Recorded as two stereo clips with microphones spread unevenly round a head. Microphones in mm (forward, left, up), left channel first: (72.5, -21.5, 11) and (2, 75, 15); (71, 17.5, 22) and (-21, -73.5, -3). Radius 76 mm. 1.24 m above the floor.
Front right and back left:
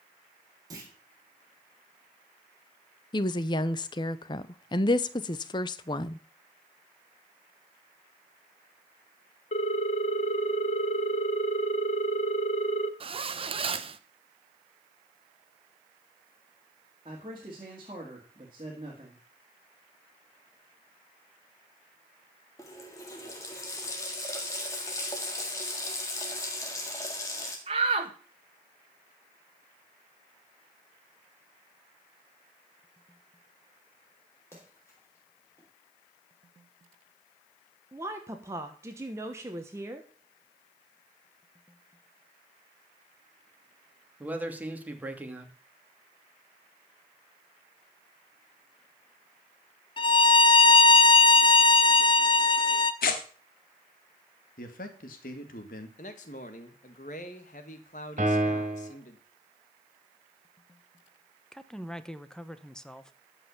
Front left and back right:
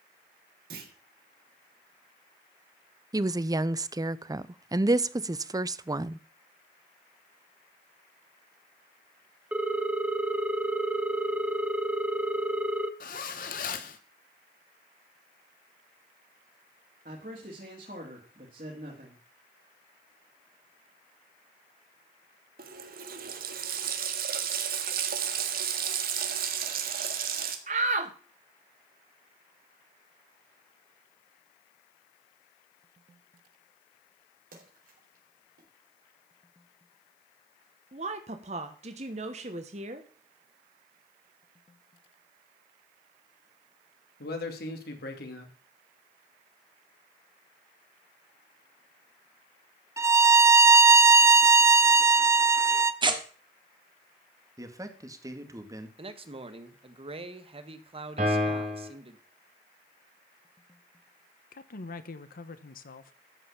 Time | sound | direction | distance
0.7 | a clunk | 165° right | 1.9 m
3.1 | a woman speaking | 95° right | 0.6 m
9.5 | a ringtone | 50° right | 0.9 m
13.0 | a zipper | 85° left | 1.0 m
17.1 | a man speaking | 175° right | 2 m
22.6 | a running tap | 125° right | 1.5 m
27.7 | a shout | 175° right | 1.4 m
34.5 | a splash | 130° right | 4 m
37.9 | a woman speaking | 160° right | 1.1 m
44.2 | a man speaking | 50° left | 2.5 m
50.0 | a violin | 65° right | 0.7 m
53.0 | tearing paper | 80° right | 1.5 m
54.6 | a man speaking | 70° right | 2 m
56.0 | a man speaking | 90° right | 1.6 m
58.2 | a piano | 175° left | 2.5 m
61.5 | a woman speaking | 30° left | 1.1 m